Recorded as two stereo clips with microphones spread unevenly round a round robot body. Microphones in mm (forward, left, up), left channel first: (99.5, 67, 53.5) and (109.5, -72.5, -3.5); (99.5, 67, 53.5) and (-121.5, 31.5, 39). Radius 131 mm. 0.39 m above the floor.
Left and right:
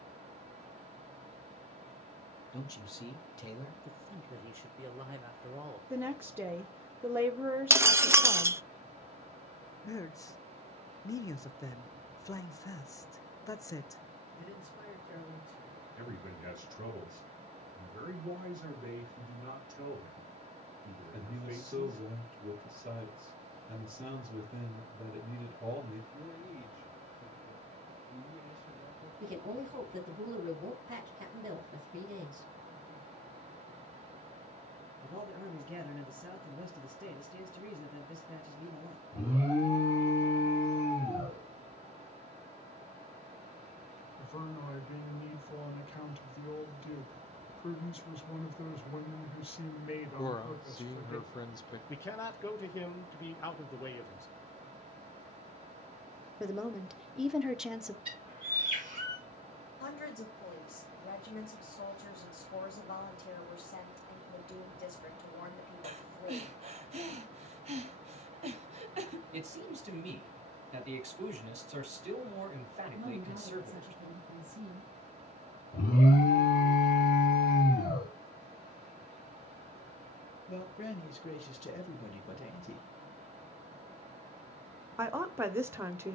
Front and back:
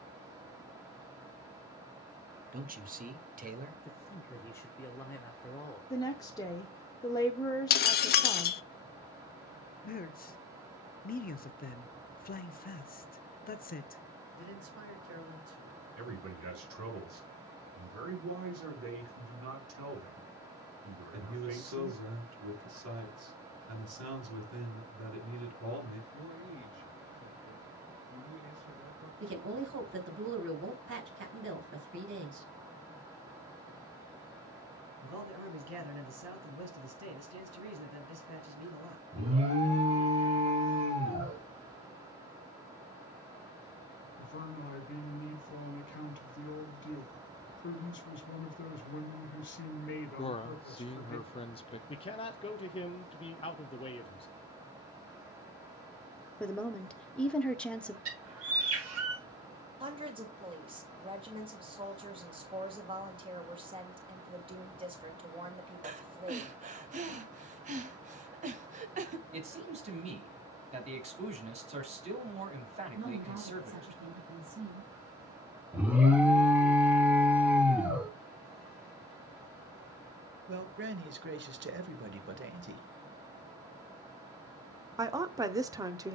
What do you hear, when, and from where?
2.5 s a man speaking: straight behind, 1.5 m
3.8 s a man speaking: 70° right, 1.0 m
5.9 s a woman speaking: 60° right, 0.9 m
7.7 s breaking glass: 35° right, 0.5 m
9.8 s a man speaking: 5° left, 0.9 m
14.3 s a man speaking: 160° right, 2.5 m
16.0 s a man speaking: 145° right, 4.5 m
21.1 s a man speaking: 145° right, 4.5 m
26.1 s a man speaking: 130° right, 3.5 m
29.2 s a woman speaking: 135° right, 3.5 m
35.0 s a man speaking: 155° right, 4.5 m
39.1 s an alarm: 125° right, 2.5 m
44.2 s a man speaking: 30° left, 1.9 m
50.2 s a man speaking: 15° left, 0.8 m
51.9 s a man speaking: 10° right, 0.9 m
56.4 s a woman speaking: 80° right, 0.9 m
58.0 s a bird: 140° right, 5.5 m
59.8 s a woman speaking: 130° left, 2 m
65.8 s breathing: 115° right, 0.7 m
69.3 s a man speaking: 110° right, 2.5 m
72.9 s a woman speaking: 105° right, 3.5 m
75.7 s an alarm: 115° left, 1.7 m
80.5 s a man speaking: 160° left, 1.6 m
85.0 s a woman speaking: 110° right, 0.9 m